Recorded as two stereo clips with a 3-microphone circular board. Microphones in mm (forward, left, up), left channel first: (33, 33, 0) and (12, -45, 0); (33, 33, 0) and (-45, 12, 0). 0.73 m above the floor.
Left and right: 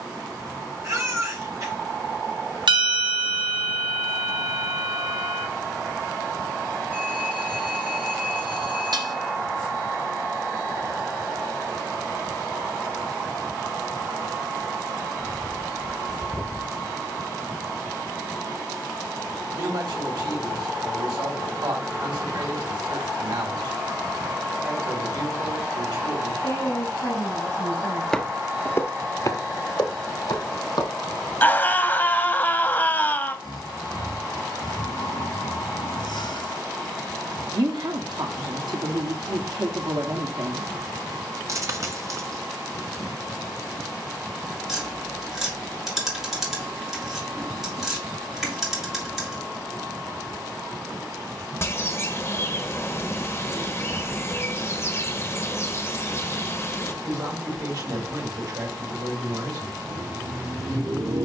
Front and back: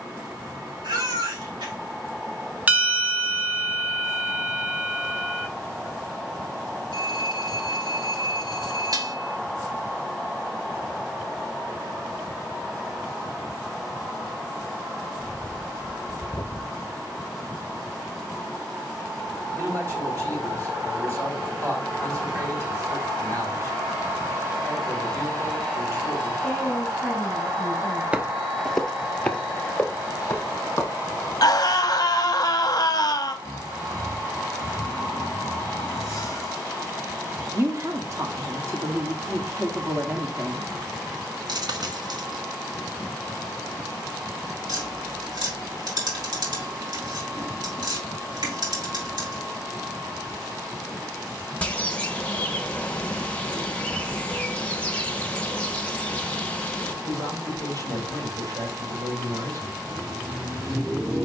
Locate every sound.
0.8 s a baby crying: 150° right, 3 m
2.7 s a bell: 95° right, 0.8 m
6.9 s a phone ringing: straight behind, 3 m
8.9 s dishes clattering: 130° right, 0.9 m
15.2 s breathing: 30° right, 0.6 m
19.6 s a man speaking: 115° right, 4 m
26.4 s a woman speaking: 95° left, 4 m
28.1 s footsteps: 150° left, 0.7 m; by 30.9 s 70° left, 1.7 m
31.4 s a scream: 15° left, 0.7 m
33.5 s snoring: 65° left, 1.1 m
37.5 s a woman speaking: 115° right, 1.2 m
41.5 s a dropped coin: 150° right, 1.3 m
44.7 s tapping: 170° left, 3.5 m
51.6 s a bird: 70° left, 1.0 m
57.0 s a man speaking: 135° right, 5.5 m
59.8 s laughter: 95° right, 1.3 m